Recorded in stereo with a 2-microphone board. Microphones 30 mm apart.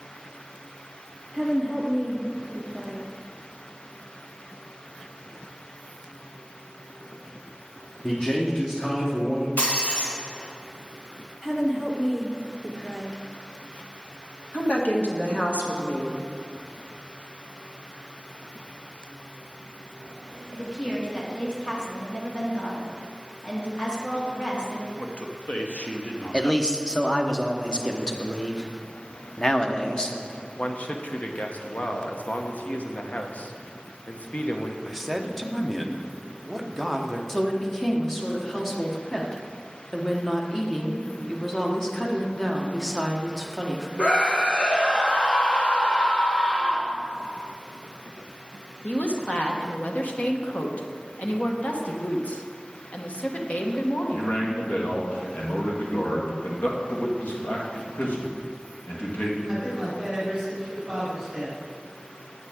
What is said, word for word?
Heaven help me, he cried. He changed his time for one. Heaven help me, he cried. Come back into the house with me. It appeared that Dave's castle had never been gone, and as for all the rest, what took place she did not. At least, so I was always given to believe. Nowadays, one should treat a guest well as long as he is in the house, and feed him when I said to my men, what God there. So it became a sort of household pet, and when not eating, he was always cuddling down beside its funny friend. He was clad in a weather-stained coat, and he wore dusty boots, and the servant bade him good morning. He rang the bell and ordered the guard to conduct the witness back to prison and to take... I think like that ever since your father's death.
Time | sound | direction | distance
1.3 | a woman speaking | 10° left (ahead or behind) | 0.9 m
8.0 | a man speaking | 35° left (ahead or behind) | 1.1 m
9.6 | breaking glass | 65° left (ahead or behind) | 3.5 m
11.4 | a woman speaking | 5° right (ahead or behind) | 1.0 m
14.5 | a woman speaking | 60° left (ahead or behind) | 1.5 m
20.5 | a woman speaking | 25° left (ahead or behind) | 2 m
25.0 | a man speaking | 55° left (ahead or behind) | 0.9 m
26.3 | a man speaking | 25° left (ahead or behind) | 0.8 m
30.6 | a man speaking | 60° left (ahead or behind) | 0.8 m
34.9 | a man speaking | centre (ahead or behind) | 0.8 m
37.3 | a woman speaking | 15° left (ahead or behind) | 1.1 m
44.0 | a scream | 35° left (ahead or behind) | 0.6 m
48.8 | a woman speaking | 55° left (ahead or behind) | 1.0 m
54.1 | a man speaking | 75° left (ahead or behind) | 1.9 m
59.5 | a man speaking | 5° left (ahead or behind) | 3.5 m